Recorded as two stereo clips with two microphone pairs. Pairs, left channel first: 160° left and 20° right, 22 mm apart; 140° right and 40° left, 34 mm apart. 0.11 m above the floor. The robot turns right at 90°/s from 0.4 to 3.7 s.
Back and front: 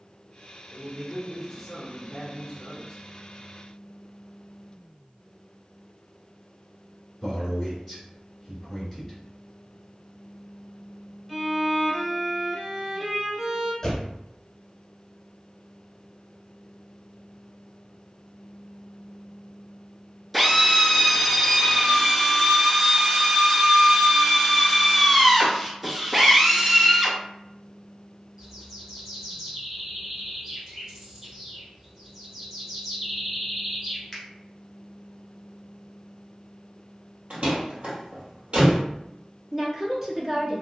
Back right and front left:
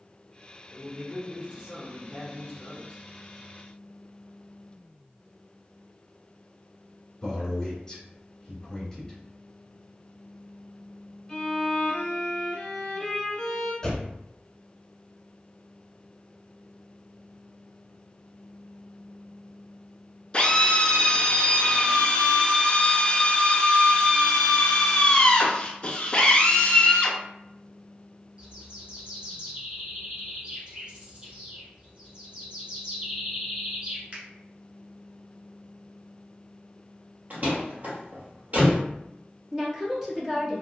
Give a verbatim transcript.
It will be good news to some and bad news to others. Borrow it, he pointed. Now come into the garden.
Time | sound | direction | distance
0.7 | a man speaking | 5° left | 1.1 m
7.2 | a man speaking | 100° right | 1.8 m
11.3 | a violin | 115° right | 1.7 m
13.8 | a door slam | 175° right | 1.1 m
20.3 | a drill | 100° right | 0.6 m
28.4 | a bird | 20° left | 1.1 m
34.1 | a finger snap | 55° left | 1.1 m
37.3 | a door slam | straight ahead | 1.8 m
39.5 | a woman speaking | 25° right | 1.2 m